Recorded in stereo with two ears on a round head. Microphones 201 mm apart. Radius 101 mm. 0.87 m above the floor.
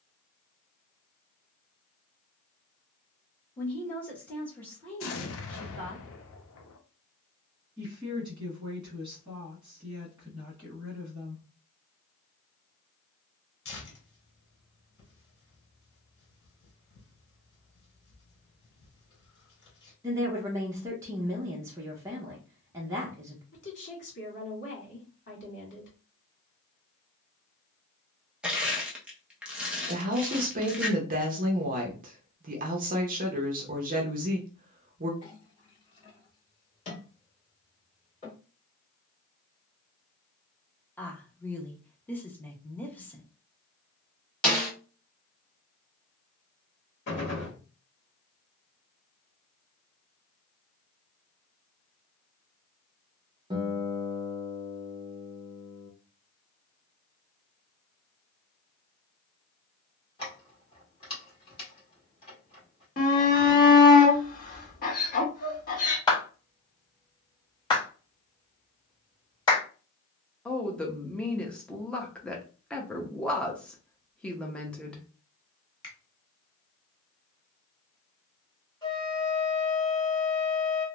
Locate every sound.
3.6 s a woman speaking: 5° left (ahead or behind), 1.1 m
5.0 s an explosion: 65° left (ahead or behind), 0.5 m
7.8 s a woman speaking: 5° right (ahead or behind), 1.4 m
13.7 s tearing paper: 50° left (ahead or behind), 1.9 m
20.0 s a woman speaking: 15° right (ahead or behind), 0.6 m
23.5 s a woman speaking: 50° left (ahead or behind), 1.8 m
28.4 s crushing: 5° right (ahead or behind), 0.7 m
29.9 s a woman speaking: 40° right (ahead or behind), 0.6 m
35.2 s a clink: 30° left (ahead or behind), 1.5 m
41.0 s a woman speaking: 10° left (ahead or behind), 0.7 m
44.4 s a snare drum: 5° left (ahead or behind), 1.1 m
47.1 s a gunshot: 50° left (ahead or behind), 1.3 m
53.5 s a guitar: 20° right (ahead or behind), 0.6 m
60.2 s keys jangling: 25° left (ahead or behind), 1.5 m
63.0 s a shout: 40° left (ahead or behind), 1.4 m
66.1 s a clap: 20° left (ahead or behind), 1.6 m
70.5 s a woman speaking: 5° left (ahead or behind), 0.6 m
75.8 s a finger snap: 20° left (ahead or behind), 1.2 m
78.8 s a flute: 15° left (ahead or behind), 1.4 m